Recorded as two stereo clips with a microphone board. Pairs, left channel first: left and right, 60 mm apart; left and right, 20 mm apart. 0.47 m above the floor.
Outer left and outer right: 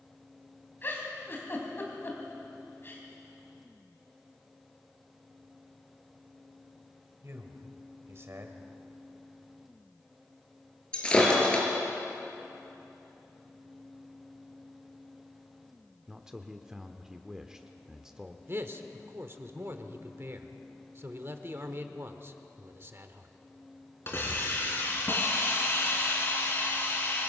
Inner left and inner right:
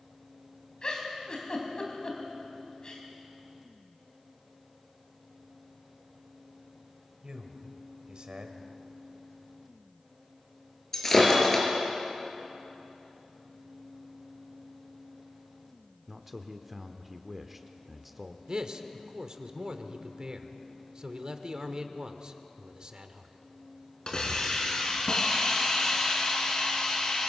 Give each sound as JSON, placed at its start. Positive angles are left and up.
{"t": 0.8, "sound": "a giggle", "side_deg": 40, "distance_m": 3.0}
{"t": 7.2, "sound": "a man speaking", "side_deg": -45, "distance_m": 2.0}
{"t": 10.9, "sound": "breaking glass", "side_deg": 20, "distance_m": 3.5}
{"t": 16.1, "sound": "a man speaking", "side_deg": -10, "distance_m": 0.9}
{"t": 18.5, "sound": "a man speaking", "side_deg": -40, "distance_m": 1.2}
{"t": 24.1, "sound": "a hiss", "side_deg": 40, "distance_m": 3.0}